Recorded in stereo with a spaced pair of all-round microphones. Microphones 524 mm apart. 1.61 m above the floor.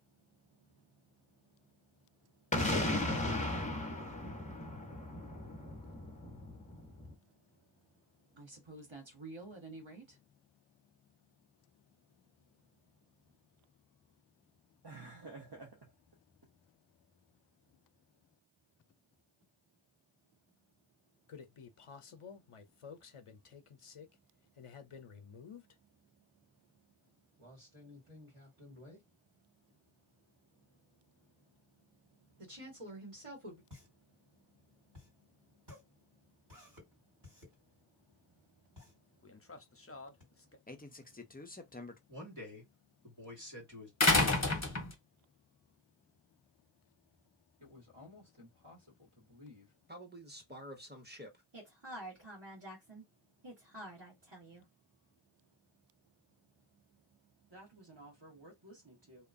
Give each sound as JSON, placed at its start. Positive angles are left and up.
{"t": 2.5, "sound": "an explosion", "side_deg": 15, "distance_m": 0.6}
{"t": 8.4, "sound": "a woman speaking", "side_deg": -60, "distance_m": 1.0}
{"t": 14.8, "sound": "laughter", "side_deg": -50, "distance_m": 0.6}
{"t": 21.3, "sound": "a man speaking", "side_deg": 75, "distance_m": 0.6}
{"t": 27.4, "sound": "a man speaking", "side_deg": -70, "distance_m": 1.7}
{"t": 32.4, "sound": "a woman speaking", "side_deg": -80, "distance_m": 1.5}
{"t": 33.7, "sound": "a pop", "side_deg": -50, "distance_m": 2.5}
{"t": 39.2, "sound": "a man speaking", "side_deg": 25, "distance_m": 0.6}
{"t": 40.7, "sound": "a man speaking", "side_deg": 20, "distance_m": 0.5}
{"t": 42.1, "sound": "a man speaking", "side_deg": -35, "distance_m": 1.6}
{"t": 44.0, "sound": "a door slam", "side_deg": 30, "distance_m": 0.7}
{"t": 47.6, "sound": "a man speaking", "side_deg": -70, "distance_m": 1.6}
{"t": 49.9, "sound": "a man speaking", "side_deg": -20, "distance_m": 0.7}
{"t": 51.5, "sound": "a woman speaking", "side_deg": -50, "distance_m": 1.4}
{"t": 57.5, "sound": "a woman speaking", "side_deg": -50, "distance_m": 1.3}